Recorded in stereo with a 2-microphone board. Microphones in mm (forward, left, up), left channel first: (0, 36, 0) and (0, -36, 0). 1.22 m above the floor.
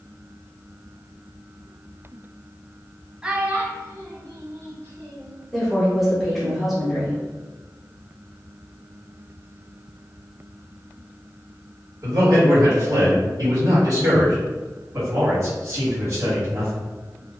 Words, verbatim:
I actually need to. Therefore, he was the patron of husbandry. Though Edward had fled, he was not discouraged, but Florence seemed to have studied nothing.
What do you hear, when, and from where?
3.2 s a child speaking: 10° right (ahead or behind), 0.5 m; by 5.4 s 45° right (ahead or behind), 1.4 m
5.5 s a woman speaking: centre (ahead or behind), 1.2 m
12.0 s a man speaking: 55° right (ahead or behind), 1.6 m
14.9 s a man speaking: 40° right (ahead or behind), 1.6 m